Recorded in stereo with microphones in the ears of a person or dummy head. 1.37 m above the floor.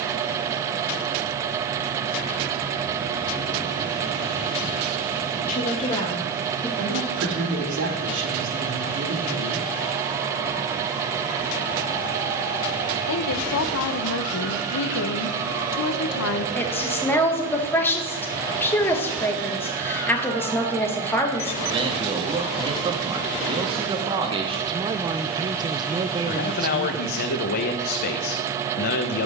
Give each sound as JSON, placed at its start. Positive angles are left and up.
{"t": 5.5, "sound": "a woman speaking", "side_deg": 50, "distance_m": 2.0}
{"t": 6.8, "sound": "a man speaking", "side_deg": -70, "distance_m": 3.5}
{"t": 13.1, "sound": "a woman speaking", "side_deg": 75, "distance_m": 0.8}
{"t": 16.6, "sound": "a woman speaking", "side_deg": 10, "distance_m": 1.5}
{"t": 21.7, "sound": "a man speaking", "side_deg": -25, "distance_m": 1.3}
{"t": 24.7, "sound": "a man speaking", "side_deg": -25, "distance_m": 0.5}
{"t": 26.2, "sound": "a man speaking", "side_deg": 50, "distance_m": 1.0}